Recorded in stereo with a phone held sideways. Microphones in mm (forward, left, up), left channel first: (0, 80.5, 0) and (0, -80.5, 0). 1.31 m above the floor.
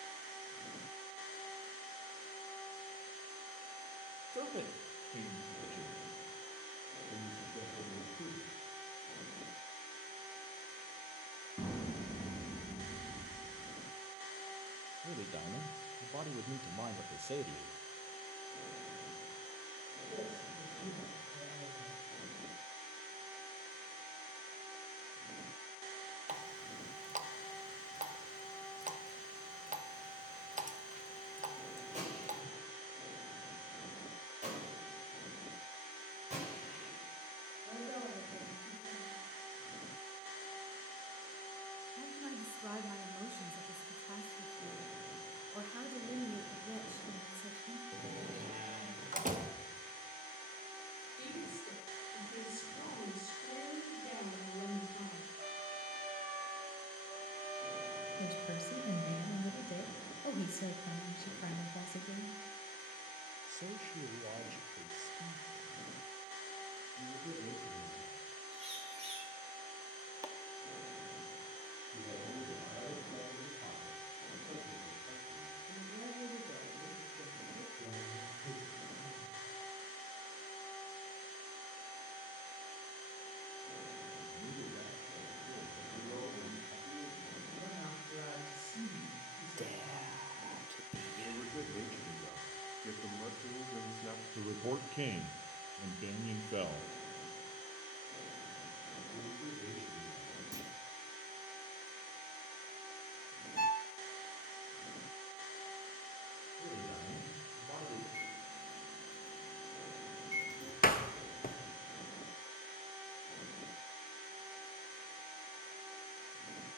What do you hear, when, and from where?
4.3 s a man speaking: 40° right (ahead or behind), 1.1 m
7.1 s a man speaking: 30° left (ahead or behind), 1.7 m
11.6 s an explosion: 10° left (ahead or behind), 4 m
15.0 s a man speaking: 40° right (ahead or behind), 0.6 m
20.1 s a woman speaking: 60° right (ahead or behind), 8 m
26.3 s a running tap: 50° right (ahead or behind), 0.8 m
31.9 s a gunshot: 50° right (ahead or behind), 6.5 m
37.6 s a woman speaking: 30° right (ahead or behind), 3.5 m
42.0 s a woman speaking: 10° right (ahead or behind), 1.6 m
47.9 s a door slam: 55° right (ahead or behind), 1.2 m
51.2 s a woman speaking: 65° left (ahead or behind), 3.5 m
55.4 s a trumpet: 55° right (ahead or behind), 1.7 m
58.2 s a woman speaking: 70° left (ahead or behind), 1.5 m
63.5 s a man speaking: 50° right (ahead or behind), 0.7 m
67.0 s a man speaking: 60° right (ahead or behind), 6.5 m
68.5 s a bird: 40° right (ahead or behind), 3 m
70.2 s chopping: 20° right (ahead or behind), 0.8 m
71.9 s a man speaking: 30° right (ahead or behind), 6.5 m
75.7 s a woman speaking: 55° right (ahead or behind), 2.0 m
77.8 s a man speaking: 35° right (ahead or behind), 3.5 m
84.3 s a man speaking: 85° right, 1.5 m
85.8 s a man speaking: 75° right (ahead or behind), 3.5 m
87.4 s a woman speaking: 60° right (ahead or behind), 7 m
89.6 s whispering: 50° right (ahead or behind), 0.6 m
91.2 s a man speaking: 10° left (ahead or behind), 1.5 m
94.3 s a man speaking: 45° right (ahead or behind), 0.6 m
99.1 s a man speaking: 55° right (ahead or behind), 3.5 m
100.5 s a clunk: 20° right (ahead or behind), 0.7 m
103.6 s a violin: 60° left (ahead or behind), 1.1 m
106.6 s a man speaking: 85° right, 3.5 m
108.1 s a microwave: 20° right (ahead or behind), 1.7 m
110.8 s a door slam: 65° left (ahead or behind), 0.9 m